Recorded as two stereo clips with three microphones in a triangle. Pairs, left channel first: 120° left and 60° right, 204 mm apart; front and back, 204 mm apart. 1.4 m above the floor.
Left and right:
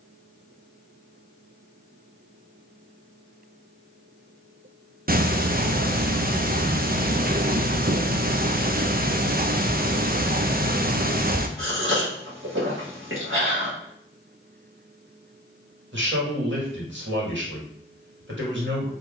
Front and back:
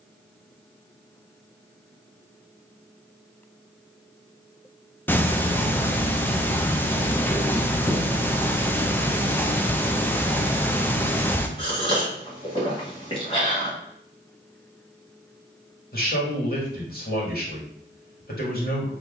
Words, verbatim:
The shuttle lifted sluggishly, but there was no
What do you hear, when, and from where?
5.1 s ticking: 75° right, 0.5 m
11.6 s a gasp: 65° right, 1.7 m
15.9 s a man speaking: 40° right, 2.0 m